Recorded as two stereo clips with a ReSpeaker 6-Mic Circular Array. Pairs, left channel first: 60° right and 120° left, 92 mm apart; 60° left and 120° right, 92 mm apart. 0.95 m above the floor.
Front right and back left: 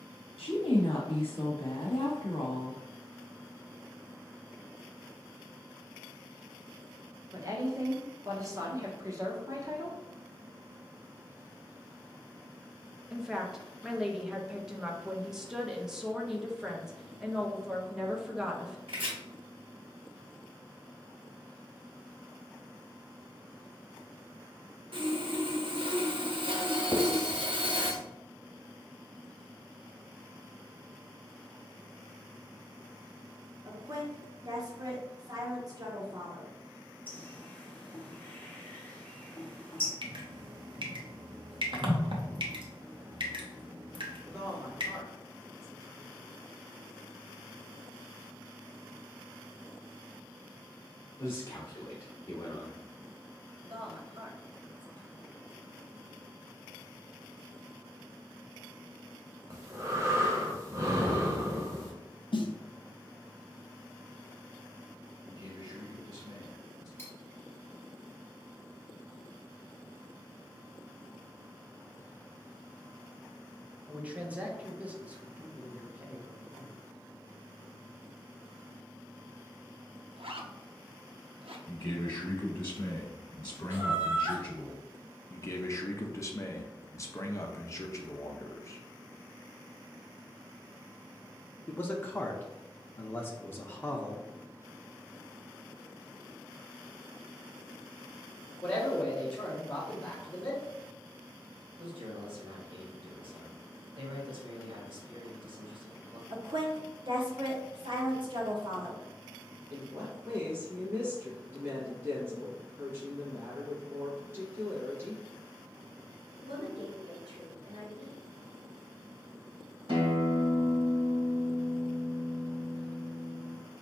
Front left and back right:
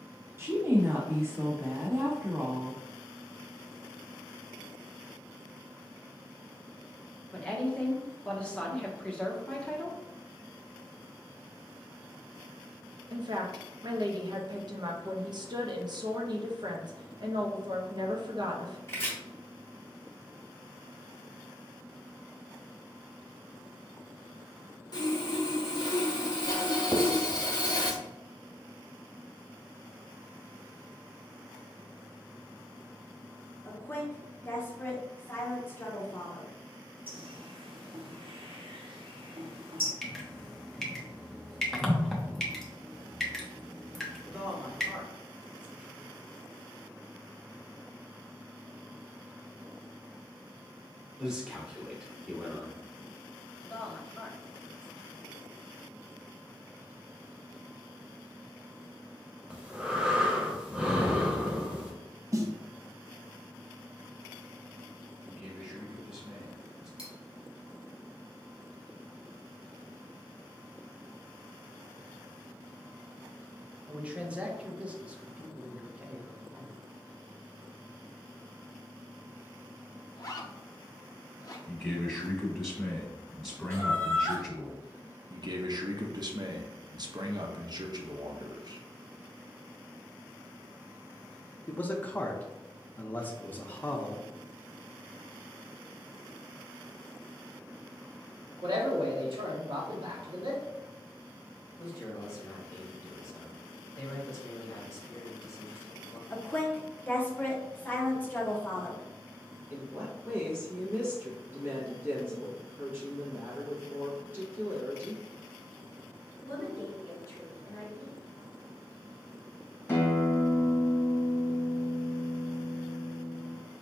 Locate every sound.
0.4 s a woman speaking: 60° right, 0.9 m
7.3 s a woman speaking: 135° left, 1.0 m
13.1 s a woman speaking: 155° right, 0.9 m
18.9 s chopping: 120° left, 1.6 m
24.9 s sawing: 105° left, 0.9 m
26.9 s writing: 95° right, 1.2 m
33.6 s a woman speaking: 115° left, 0.9 m
37.1 s a bird: 130° right, 1.2 m
40.0 s dripping: 145° left, 0.9 m
44.3 s a woman speaking: 165° left, 1.4 m
51.2 s a man speaking: 35° right, 1.0 m
53.6 s a woman speaking: 140° left, 1.2 m
59.5 s breathing: 160° left, 0.9 m
62.3 s a snare drum: 70° right, 0.5 m
65.2 s a man speaking: 160° left, 2 m
67.0 s cutlery clinking: 125° right, 1.1 m
73.9 s a man speaking: 175° left, 0.8 m
80.2 s a zipper: 110° left, 0.6 m
81.7 s a man speaking: 25° right, 1.0 m
83.7 s laughter: 175° right, 1.5 m
85.3 s a man speaking: 105° right, 0.7 m
91.7 s a man speaking: 5° right, 0.6 m
98.6 s a man speaking: 140° right, 1.5 m
101.8 s a man speaking: 115° left, 1.5 m
106.3 s a woman speaking: 125° left, 1.1 m
109.7 s a woman speaking: 175° left, 1.2 m
116.4 s a woman speaking: 115° left, 1.9 m
119.9 s a guitar: 125° left, 1.9 m